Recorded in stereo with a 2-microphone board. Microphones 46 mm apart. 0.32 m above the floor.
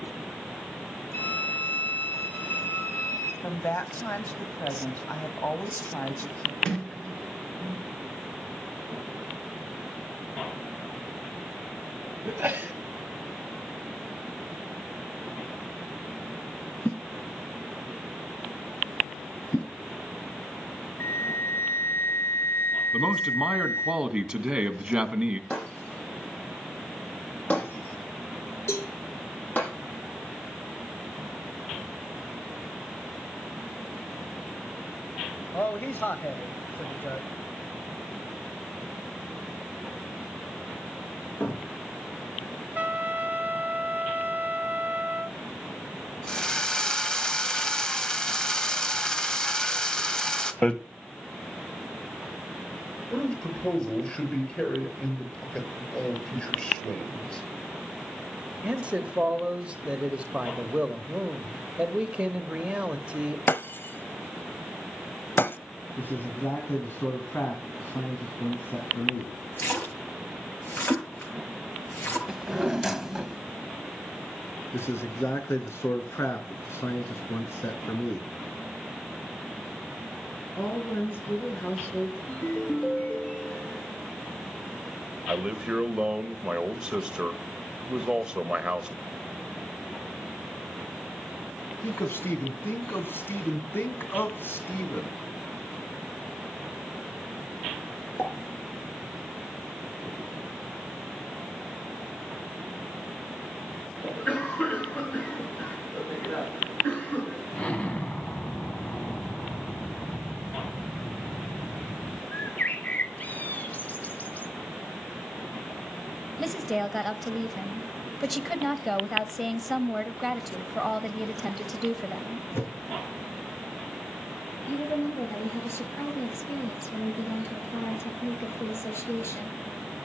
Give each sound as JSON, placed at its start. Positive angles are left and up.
{"t": 1.1, "sound": "a violin", "side_deg": 40, "distance_m": 3.5}
{"t": 3.4, "sound": "a woman speaking", "side_deg": 55, "distance_m": 1.9}
{"t": 6.7, "sound": "a sliding door", "side_deg": 25, "distance_m": 5.0}
{"t": 12.2, "sound": "a sneeze", "side_deg": -40, "distance_m": 2.5}
{"t": 16.9, "sound": "a whoosh", "side_deg": 65, "distance_m": 3.5}
{"t": 21.0, "sound": "a flute", "side_deg": 65, "distance_m": 3.0}
{"t": 22.9, "sound": "a man speaking", "side_deg": -15, "distance_m": 2.5}
{"t": 25.5, "sound": "breaking glass", "side_deg": 40, "distance_m": 8.0}
{"t": 28.7, "sound": "a cowbell", "side_deg": 80, "distance_m": 8.5}
{"t": 35.5, "sound": "a man speaking", "side_deg": 45, "distance_m": 2.0}
{"t": 41.4, "sound": "a cupboard door", "side_deg": 45, "distance_m": 8.0}
{"t": 42.8, "sound": "a trumpet", "side_deg": -35, "distance_m": 0.8}
{"t": 46.3, "sound": "a drill", "side_deg": 15, "distance_m": 1.6}
{"t": 50.6, "sound": "hammering", "side_deg": 25, "distance_m": 1.5}
{"t": 53.1, "sound": "a man speaking", "side_deg": 25, "distance_m": 6.5}
{"t": 58.6, "sound": "a man speaking", "side_deg": -25, "distance_m": 1.6}
{"t": 63.5, "sound": "breaking glass", "side_deg": 55, "distance_m": 0.7}
{"t": 66.0, "sound": "a man speaking", "side_deg": 50, "distance_m": 3.0}
{"t": 69.6, "sound": "a splash", "side_deg": 55, "distance_m": 7.5}
{"t": 72.3, "sound": "a drawer", "side_deg": -15, "distance_m": 0.8}
{"t": 74.7, "sound": "a man speaking", "side_deg": 75, "distance_m": 3.5}
{"t": 80.5, "sound": "a woman speaking", "side_deg": 50, "distance_m": 4.0}
{"t": 82.3, "sound": "a ringtone", "side_deg": 35, "distance_m": 4.0}
{"t": 85.3, "sound": "a man speaking", "side_deg": -20, "distance_m": 1.4}
{"t": 91.8, "sound": "a man speaking", "side_deg": 55, "distance_m": 3.0}
{"t": 98.2, "sound": "a pop", "side_deg": 75, "distance_m": 7.5}
{"t": 104.0, "sound": "a cough", "side_deg": 35, "distance_m": 5.0}
{"t": 107.5, "sound": "an explosion", "side_deg": 30, "distance_m": 1.1}
{"t": 112.3, "sound": "a bird", "side_deg": 40, "distance_m": 1.1}
{"t": 116.4, "sound": "a woman speaking", "side_deg": 0, "distance_m": 1.4}
{"t": 122.5, "sound": "a whoosh", "side_deg": 65, "distance_m": 3.5}
{"t": 124.7, "sound": "a woman speaking", "side_deg": 70, "distance_m": 5.0}